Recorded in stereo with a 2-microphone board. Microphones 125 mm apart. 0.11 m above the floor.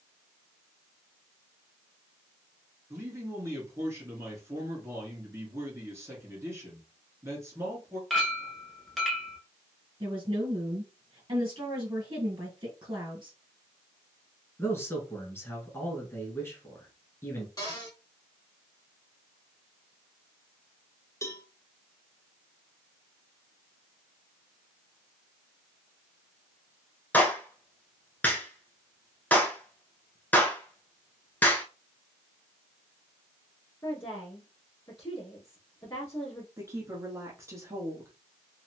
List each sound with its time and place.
2.9 s a man speaking: 20° right (ahead or behind), 1.6 m
8.1 s a clink: centre (ahead or behind), 1.3 m
10.0 s a woman speaking: 40° right (ahead or behind), 2.5 m
14.6 s a man speaking: 20° left (ahead or behind), 1.6 m
17.6 s a cupboard door: 30° left (ahead or behind), 2 m
21.2 s a cowbell: 25° left (ahead or behind), 0.6 m
27.1 s a clap: 15° left (ahead or behind), 1.1 m
33.8 s a woman speaking: 30° left (ahead or behind), 1.6 m
36.6 s a woman speaking: 25° right (ahead or behind), 1.3 m